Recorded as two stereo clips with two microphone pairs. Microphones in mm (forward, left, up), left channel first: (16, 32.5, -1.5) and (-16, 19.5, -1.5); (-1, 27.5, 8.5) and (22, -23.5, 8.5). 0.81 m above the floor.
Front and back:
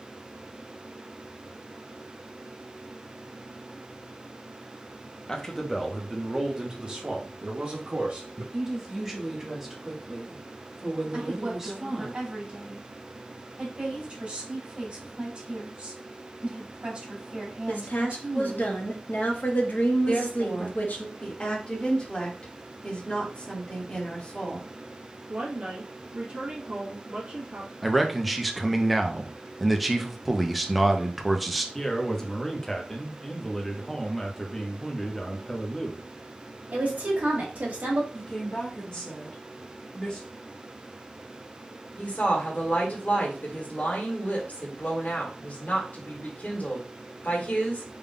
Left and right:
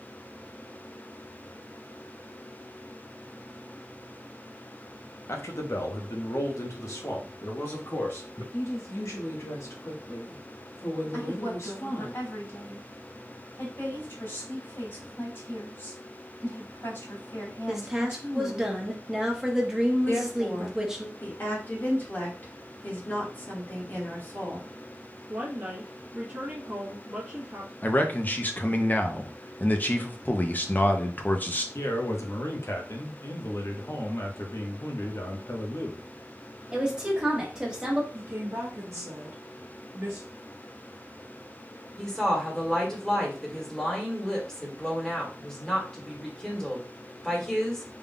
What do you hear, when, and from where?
5.3 s a man speaking: 90° left, 0.8 m; by 8.4 s 150° left, 1.9 m
8.5 s a woman speaking: 125° left, 1.1 m
11.1 s a woman speaking: 140° left, 2.5 m
17.7 s a woman speaking: 15° left, 1.0 m
20.1 s a woman speaking: 75° left, 1.4 m
25.3 s a woman speaking: 130° right, 1.0 m
27.8 s a man speaking: 110° left, 0.5 m
31.8 s a man speaking: 95° left, 0.8 m
36.7 s a woman speaking: 140° right, 1.5 m
38.1 s a woman speaking: 25° right, 1.2 m
42.0 s a woman speaking: 35° left, 1.7 m